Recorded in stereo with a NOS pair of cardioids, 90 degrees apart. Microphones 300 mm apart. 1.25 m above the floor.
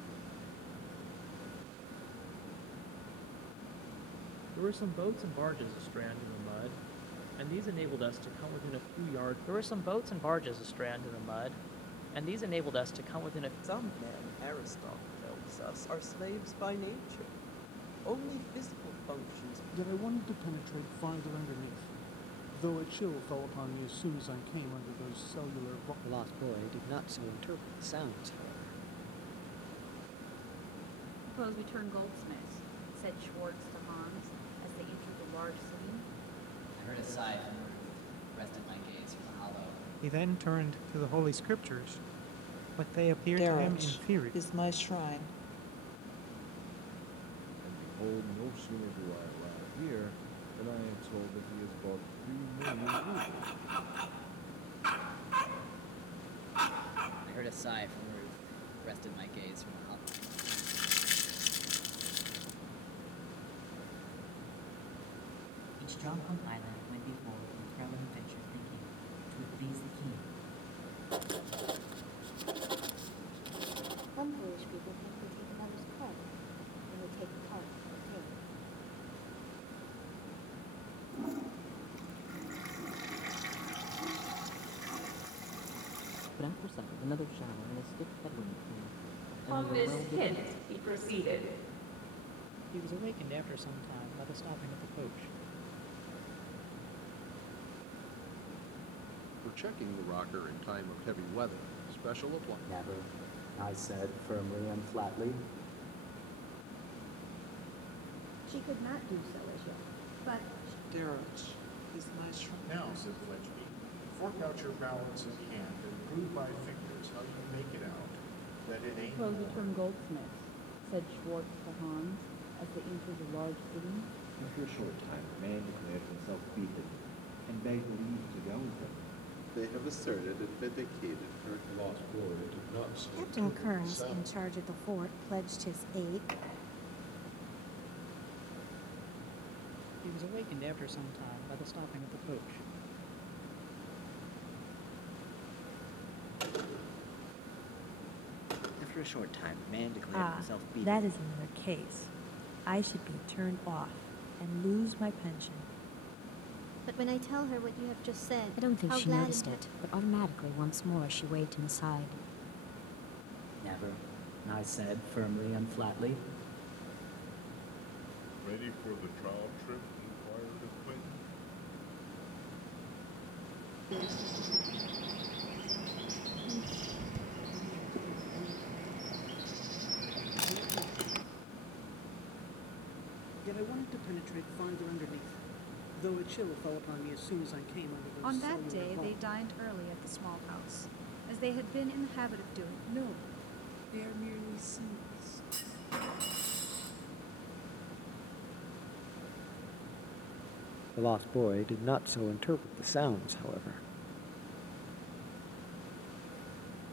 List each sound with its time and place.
4.6 s a man speaking: 45° right, 0.9 m
9.5 s a man speaking: straight ahead, 0.6 m
13.6 s a woman speaking: 10° left, 1.8 m
19.7 s a man speaking: 15° left, 0.9 m
26.0 s a man speaking: 60° right, 0.6 m
31.3 s a woman speaking: 60° right, 1.7 m
36.8 s a man speaking: 65° right, 9.5 m
40.0 s a man speaking: 65° right, 0.6 m
43.3 s a woman speaking: 20° left, 1.4 m
47.6 s a man speaking: 45° right, 0.5 m
52.6 s a dog barking: 35° right, 6 m
57.3 s a man speaking: 35° right, 1.3 m
60.1 s crumpling: 45° left, 1.2 m
65.8 s a man speaking: 30° right, 9 m
71.1 s writing: 15° right, 1.0 m
74.2 s a woman speaking: 30° right, 3 m
81.1 s a toilet flushing: 10° right, 3.5 m
86.4 s a man speaking: 15° left, 0.6 m
89.3 s a woman speaking: 55° right, 4.5 m
92.7 s a man speaking: 30° right, 1.4 m
99.4 s a man speaking: 55° right, 1.1 m
102.7 s a man speaking: 10° right, 2.5 m
108.5 s a woman speaking: 50° right, 1.5 m
110.8 s a woman speaking: 55° right, 2.5 m
112.7 s a man speaking: 50° right, 6 m
119.1 s a woman speaking: 20° right, 1.0 m
124.4 s a man speaking: 35° right, 2.5 m
129.6 s a man speaking: 30° right, 3.5 m
131.7 s a man speaking: 65° right, 5.5 m
133.2 s a woman speaking: 10° right, 1.3 m
136.3 s chopping: 30° right, 7 m
140.0 s a man speaking: 30° right, 0.9 m
146.4 s a gunshot: 60° right, 4.5 m
148.8 s a man speaking: 40° left, 1.1 m
150.1 s a woman speaking: 5° right, 1.0 m
156.9 s a woman speaking: 50° right, 0.9 m
158.6 s a woman speaking: 55° left, 0.7 m
163.6 s a man speaking: 50° right, 2.0 m
168.4 s a man speaking: 40° left, 1.4 m
173.9 s a bird: 25° right, 1.3 m
180.4 s crushing: 10° left, 1.9 m
183.4 s a man speaking: 35° left, 1.2 m
188.2 s a woman speaking: 55° right, 1.2 m
192.9 s a woman speaking: 35° right, 2.0 m
195.5 s a clunk: 65° right, 8 m
201.0 s a man speaking: 5° left, 0.6 m